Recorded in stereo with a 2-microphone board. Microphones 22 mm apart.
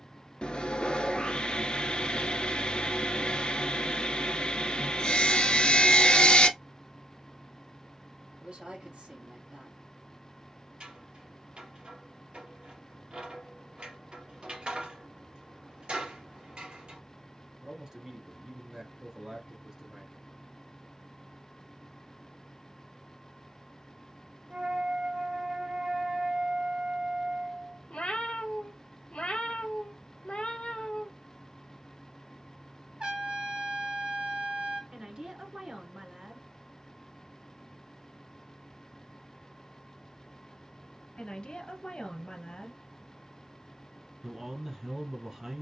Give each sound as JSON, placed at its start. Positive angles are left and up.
{"t": 0.4, "sound": "sawing", "side_deg": 45, "distance_m": 0.7}
{"t": 8.4, "sound": "a woman speaking", "side_deg": -55, "distance_m": 2.0}
{"t": 10.8, "sound": "scissors", "side_deg": -50, "distance_m": 2.5}
{"t": 17.6, "sound": "a man speaking", "side_deg": -25, "distance_m": 1.6}
{"t": 24.5, "sound": "a flute", "side_deg": -85, "distance_m": 1.6}
{"t": 27.9, "sound": "a cat meowing", "side_deg": 65, "distance_m": 1.0}
{"t": 33.0, "sound": "a trumpet", "side_deg": -50, "distance_m": 1.1}
{"t": 34.9, "sound": "a woman speaking", "side_deg": -35, "distance_m": 1.3}
{"t": 41.2, "sound": "a woman speaking", "side_deg": 45, "distance_m": 1.4}
{"t": 44.2, "sound": "a man speaking", "side_deg": -20, "distance_m": 1.4}